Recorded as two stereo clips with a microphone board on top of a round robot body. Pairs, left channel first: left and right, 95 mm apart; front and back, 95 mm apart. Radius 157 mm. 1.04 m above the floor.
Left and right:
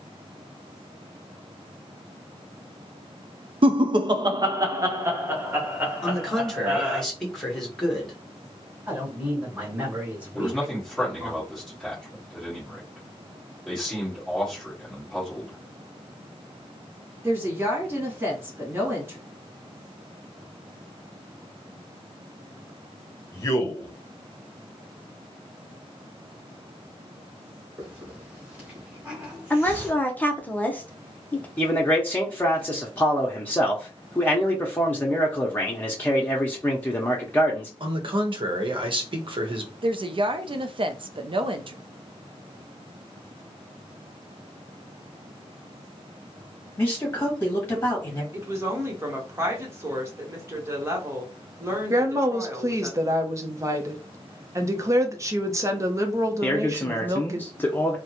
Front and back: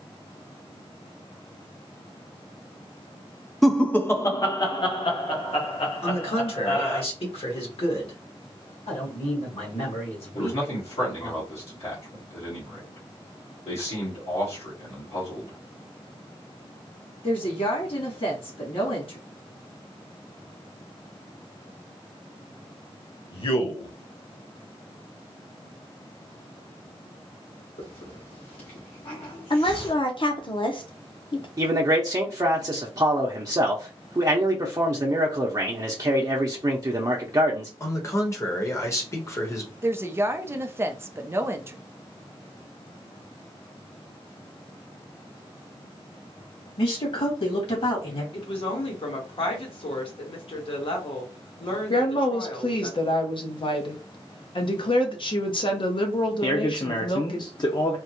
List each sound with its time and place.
3.6 s laughter: 90° right, 0.8 m; by 7.0 s 10° right, 2.5 m
6.0 s a man speaking: 5° left, 1.7 m
8.9 s a man speaking: 15° right, 1.8 m
10.3 s a man speaking: 5° right, 1.8 m
17.2 s a woman speaking: 20° right, 2 m
23.3 s a man speaking: 30° left, 1.1 m
27.8 s a hiss: 15° right, 1.5 m
29.5 s a woman speaking: 20° left, 0.8 m
31.6 s a man speaking: 155° left, 0.8 m
37.8 s a man speaking: 60° right, 1.0 m
39.8 s a woman speaking: 115° right, 0.5 m
46.8 s a man speaking: 20° left, 1.9 m
48.3 s a woman speaking: 25° right, 1.2 m
51.9 s a woman speaking: 30° right, 0.8 m
56.4 s a man speaking: 25° left, 0.8 m